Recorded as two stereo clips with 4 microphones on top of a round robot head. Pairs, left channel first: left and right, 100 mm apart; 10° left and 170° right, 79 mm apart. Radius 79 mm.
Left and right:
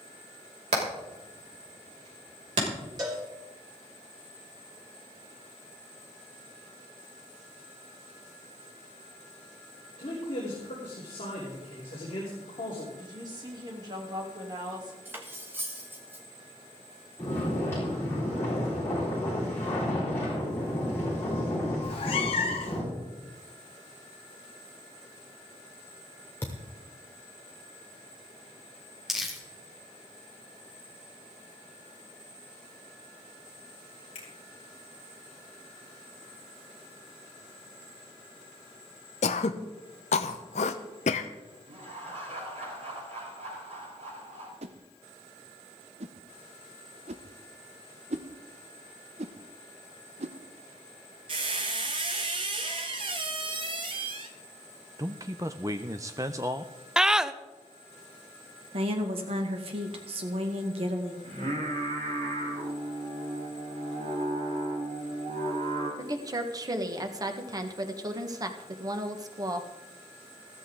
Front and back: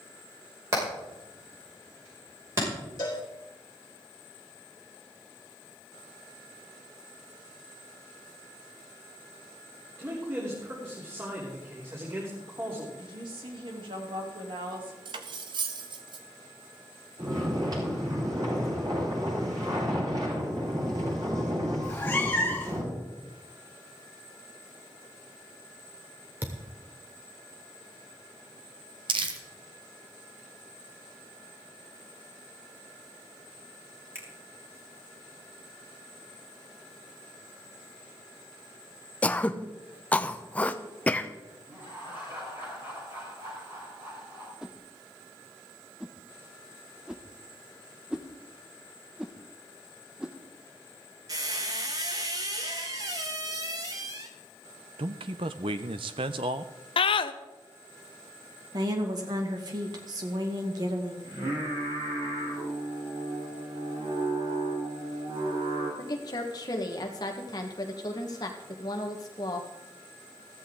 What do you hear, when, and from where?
0.7 s hammering: 110° right, 6 m
3.0 s a cowbell: 40° right, 4 m
10.0 s a man speaking: 135° left, 4 m
13.0 s a woman speaking: 145° right, 3 m
15.1 s cutlery clinking: 165° right, 0.6 m
17.2 s snoring: 160° left, 7.5 m
21.8 s a cat meowing: 75° left, 1.7 m
26.4 s a thud: 150° left, 1.2 m
29.1 s crumpling: 175° right, 1.3 m
34.1 s a finger snap: 130° left, 3.5 m
39.2 s throat clearing: 85° left, 0.7 m
41.7 s laughter: 100° right, 9.5 m
44.6 s a whoosh: 85° right, 0.7 m
51.3 s a squeak: 120° right, 0.7 m
55.0 s a man speaking: 155° right, 0.5 m
57.0 s a scream: 5° right, 0.7 m
58.7 s a woman speaking: 125° right, 1.9 m
61.2 s singing: 120° right, 9 m
66.0 s a woman speaking: 35° right, 1.5 m